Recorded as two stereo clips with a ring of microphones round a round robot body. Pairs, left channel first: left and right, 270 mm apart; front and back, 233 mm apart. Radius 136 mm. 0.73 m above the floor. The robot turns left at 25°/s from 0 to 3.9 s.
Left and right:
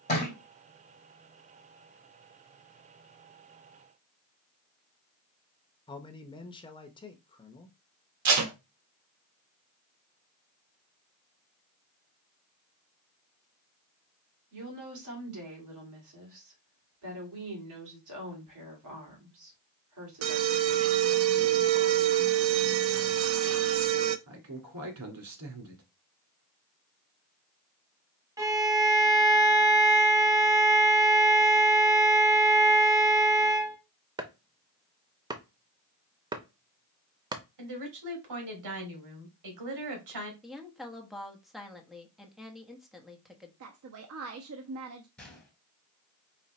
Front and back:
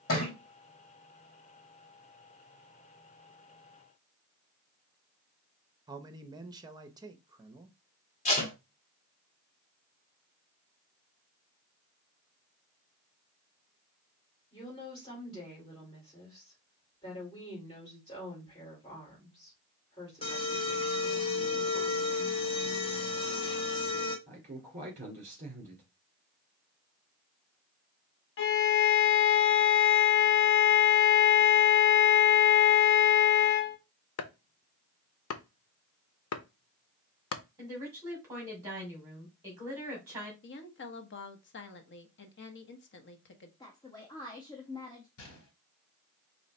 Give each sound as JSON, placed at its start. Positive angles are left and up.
{"t": 0.1, "sound": "a thud", "azimuth_deg": 25, "distance_m": 3.5}
{"t": 5.9, "sound": "a man speaking", "azimuth_deg": 135, "distance_m": 0.7}
{"t": 8.2, "sound": "tape being pulled", "azimuth_deg": -65, "distance_m": 1.0}
{"t": 14.5, "sound": "a woman speaking", "azimuth_deg": -70, "distance_m": 3.0}
{"t": 20.2, "sound": "an alarm", "azimuth_deg": -65, "distance_m": 0.6}
{"t": 24.3, "sound": "a man speaking", "azimuth_deg": -115, "distance_m": 1.9}
{"t": 28.4, "sound": "a violin", "azimuth_deg": -15, "distance_m": 0.8}
{"t": 34.2, "sound": "chopping", "azimuth_deg": -15, "distance_m": 0.5}
{"t": 37.6, "sound": "a woman speaking", "azimuth_deg": -100, "distance_m": 2.5}
{"t": 40.4, "sound": "a woman speaking", "azimuth_deg": 0, "distance_m": 0.9}
{"t": 43.6, "sound": "a woman speaking", "azimuth_deg": -70, "distance_m": 0.7}
{"t": 45.2, "sound": "a gunshot", "azimuth_deg": 5, "distance_m": 2.0}